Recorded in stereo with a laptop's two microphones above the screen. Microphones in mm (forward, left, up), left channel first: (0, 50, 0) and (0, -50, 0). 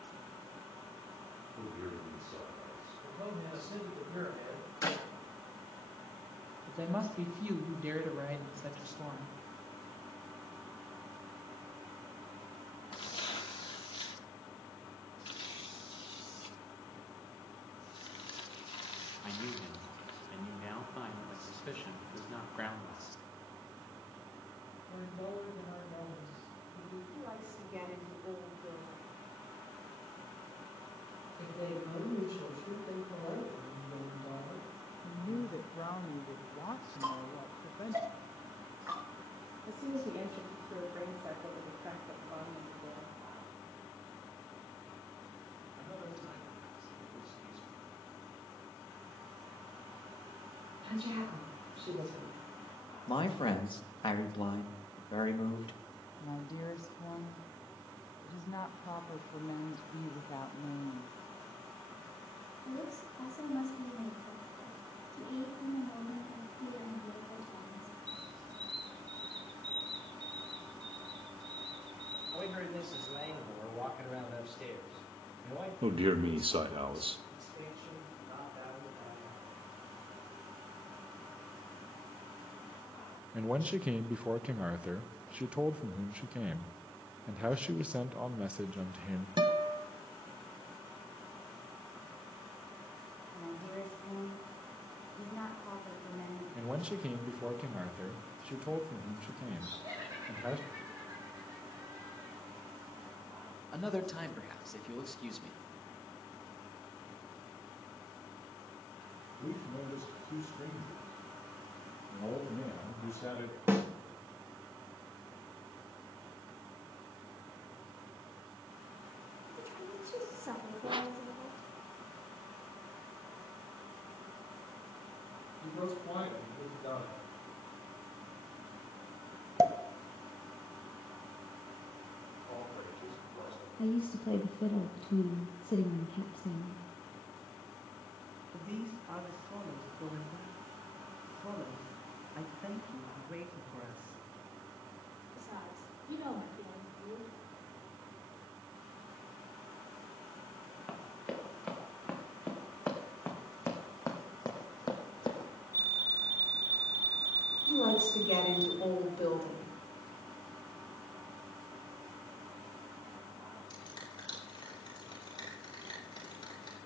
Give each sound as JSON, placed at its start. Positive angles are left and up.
{"t": 1.6, "sound": "a man speaking", "side_deg": -25, "distance_m": 7.0}
{"t": 3.0, "sound": "a man speaking", "side_deg": -45, "distance_m": 5.5}
{"t": 4.8, "sound": "a clap", "side_deg": 35, "distance_m": 1.2}
{"t": 6.7, "sound": "a woman speaking", "side_deg": -20, "distance_m": 1.6}
{"t": 12.9, "sound": "tearing paper", "side_deg": 60, "distance_m": 0.8}
{"t": 19.2, "sound": "a man speaking", "side_deg": 10, "distance_m": 1.0}
{"t": 24.9, "sound": "a woman speaking", "side_deg": 60, "distance_m": 6.0}
{"t": 27.1, "sound": "a woman speaking", "side_deg": -15, "distance_m": 5.5}
{"t": 31.4, "sound": "a woman speaking", "side_deg": 45, "distance_m": 6.0}
{"t": 35.0, "sound": "a woman speaking", "side_deg": 45, "distance_m": 1.0}
{"t": 37.0, "sound": "ticking", "side_deg": -30, "distance_m": 5.0}
{"t": 39.7, "sound": "a woman speaking", "side_deg": -30, "distance_m": 2.0}
{"t": 45.8, "sound": "a man speaking", "side_deg": -5, "distance_m": 8.5}
{"t": 50.8, "sound": "a woman speaking", "side_deg": -65, "distance_m": 5.0}
{"t": 53.1, "sound": "a man speaking", "side_deg": 60, "distance_m": 1.5}
{"t": 56.2, "sound": "a woman speaking", "side_deg": 40, "distance_m": 0.9}
{"t": 62.6, "sound": "a woman speaking", "side_deg": 45, "distance_m": 3.0}
{"t": 68.1, "sound": "a squeak", "side_deg": -50, "distance_m": 0.9}
{"t": 72.3, "sound": "a man speaking", "side_deg": -5, "distance_m": 7.5}
{"t": 75.8, "sound": "a man speaking", "side_deg": -65, "distance_m": 0.8}
{"t": 77.3, "sound": "a man speaking", "side_deg": -45, "distance_m": 5.0}
{"t": 83.3, "sound": "a man speaking", "side_deg": -10, "distance_m": 0.6}
{"t": 89.4, "sound": "a guitar", "side_deg": -50, "distance_m": 1.1}
{"t": 93.3, "sound": "a woman speaking", "side_deg": 15, "distance_m": 2.0}
{"t": 96.5, "sound": "a man speaking", "side_deg": -10, "distance_m": 0.8}
{"t": 99.6, "sound": "laughter", "side_deg": -35, "distance_m": 4.5}
{"t": 103.7, "sound": "a man speaking", "side_deg": 5, "distance_m": 1.4}
{"t": 109.4, "sound": "a man speaking", "side_deg": 30, "distance_m": 7.0}
{"t": 113.7, "sound": "a snare drum", "side_deg": -25, "distance_m": 1.8}
{"t": 119.5, "sound": "a woman speaking", "side_deg": -30, "distance_m": 1.9}
{"t": 120.8, "sound": "a whoosh", "side_deg": -55, "distance_m": 0.5}
{"t": 125.6, "sound": "a man speaking", "side_deg": 80, "distance_m": 6.5}
{"t": 129.6, "sound": "a pop", "side_deg": -35, "distance_m": 0.9}
{"t": 132.5, "sound": "a man speaking", "side_deg": 80, "distance_m": 5.0}
{"t": 133.8, "sound": "a woman speaking", "side_deg": 60, "distance_m": 1.2}
{"t": 138.5, "sound": "a man speaking", "side_deg": -20, "distance_m": 1.1}
{"t": 145.3, "sound": "a woman speaking", "side_deg": -40, "distance_m": 4.0}
{"t": 150.9, "sound": "running footsteps", "side_deg": 10, "distance_m": 4.0}
{"t": 155.7, "sound": "a fire alarm", "side_deg": 35, "distance_m": 8.0}
{"t": 157.7, "sound": "a woman speaking", "side_deg": 80, "distance_m": 3.5}
{"t": 163.7, "sound": "a finger snap", "side_deg": 55, "distance_m": 5.5}